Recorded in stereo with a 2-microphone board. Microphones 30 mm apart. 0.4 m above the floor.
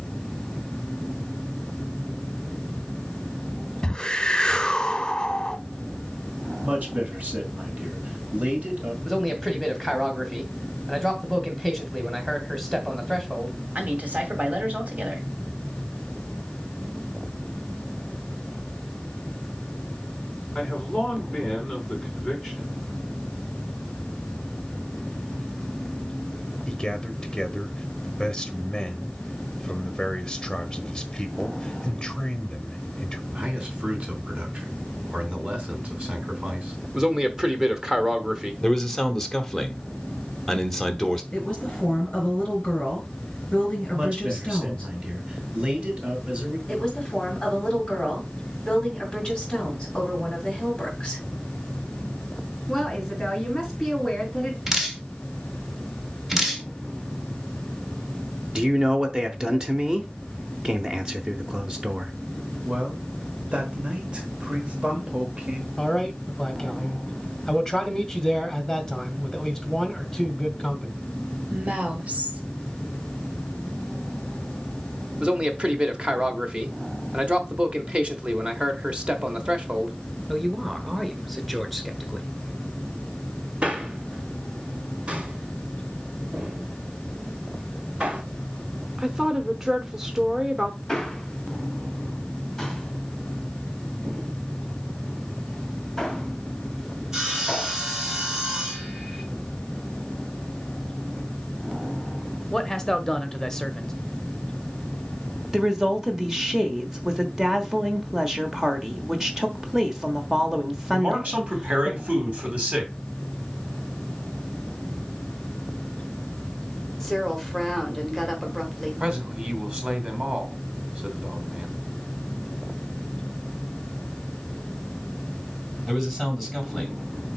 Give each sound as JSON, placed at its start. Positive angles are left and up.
{"t": 3.8, "sound": "a whoosh", "side_deg": 25, "distance_m": 0.7}
{"t": 6.6, "sound": "a man speaking", "side_deg": -60, "distance_m": 2.5}
{"t": 9.0, "sound": "a man speaking", "side_deg": -10, "distance_m": 1.2}
{"t": 13.8, "sound": "a man speaking", "side_deg": -60, "distance_m": 2.0}
{"t": 20.6, "sound": "a man speaking", "side_deg": 5, "distance_m": 4.0}
{"t": 26.7, "sound": "a man speaking", "side_deg": 15, "distance_m": 0.8}
{"t": 33.3, "sound": "a man speaking", "side_deg": -50, "distance_m": 3.0}
{"t": 36.9, "sound": "a man speaking", "side_deg": -20, "distance_m": 1.2}
{"t": 38.6, "sound": "a man speaking", "side_deg": 5, "distance_m": 1.2}
{"t": 41.3, "sound": "a woman speaking", "side_deg": 35, "distance_m": 4.0}
{"t": 43.9, "sound": "a man speaking", "side_deg": -50, "distance_m": 3.0}
{"t": 46.7, "sound": "a woman speaking", "side_deg": 20, "distance_m": 4.0}
{"t": 52.7, "sound": "a woman speaking", "side_deg": 0, "distance_m": 4.0}
{"t": 54.7, "sound": "dripping", "side_deg": -10, "distance_m": 1.3}
{"t": 58.5, "sound": "a man speaking", "side_deg": -25, "distance_m": 0.9}
{"t": 62.6, "sound": "a man speaking", "side_deg": -35, "distance_m": 1.2}
{"t": 65.8, "sound": "a man speaking", "side_deg": 0, "distance_m": 1.1}
{"t": 71.5, "sound": "a woman speaking", "side_deg": -50, "distance_m": 1.3}
{"t": 75.2, "sound": "a man speaking", "side_deg": -35, "distance_m": 1.2}
{"t": 80.3, "sound": "a woman speaking", "side_deg": 0, "distance_m": 1.6}
{"t": 83.6, "sound": "a man speaking", "side_deg": -45, "distance_m": 1.7}
{"t": 89.0, "sound": "a woman speaking", "side_deg": -15, "distance_m": 1.0}
{"t": 90.9, "sound": "a man speaking", "side_deg": 15, "distance_m": 1.8}
{"t": 97.1, "sound": "sawing", "side_deg": -20, "distance_m": 2.5}
{"t": 102.5, "sound": "a man speaking", "side_deg": 15, "distance_m": 0.8}
{"t": 105.5, "sound": "a woman speaking", "side_deg": -15, "distance_m": 1.0}
{"t": 110.9, "sound": "a man speaking", "side_deg": -50, "distance_m": 3.0}
{"t": 117.0, "sound": "a woman speaking", "side_deg": 5, "distance_m": 1.6}
{"t": 119.0, "sound": "a man speaking", "side_deg": -40, "distance_m": 2.0}
{"t": 125.9, "sound": "a man speaking", "side_deg": 0, "distance_m": 3.5}